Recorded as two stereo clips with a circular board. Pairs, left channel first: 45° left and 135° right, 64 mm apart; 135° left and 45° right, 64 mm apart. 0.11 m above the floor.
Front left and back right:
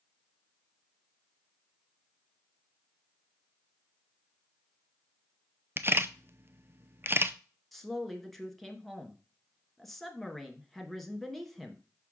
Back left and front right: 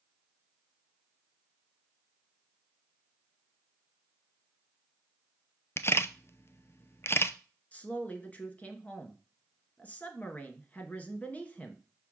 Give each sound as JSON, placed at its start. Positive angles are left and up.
{"t": 5.8, "sound": "a camera shutter", "azimuth_deg": 180, "distance_m": 0.5}
{"t": 7.7, "sound": "a woman speaking", "azimuth_deg": 130, "distance_m": 1.1}